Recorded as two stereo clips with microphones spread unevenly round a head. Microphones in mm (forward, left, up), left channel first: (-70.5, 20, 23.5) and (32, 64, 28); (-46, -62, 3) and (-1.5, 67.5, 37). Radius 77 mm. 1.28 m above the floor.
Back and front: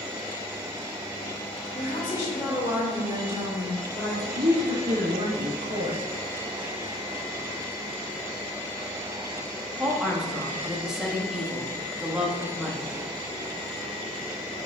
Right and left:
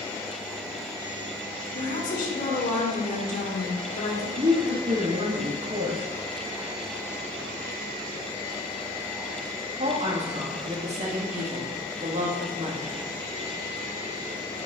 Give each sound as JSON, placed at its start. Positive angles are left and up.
{"t": 1.7, "sound": "a woman speaking", "azimuth_deg": -125, "distance_m": 2.0}
{"t": 4.4, "sound": "a woman speaking", "azimuth_deg": 25, "distance_m": 1.5}
{"t": 9.8, "sound": "a woman speaking", "azimuth_deg": 105, "distance_m": 1.8}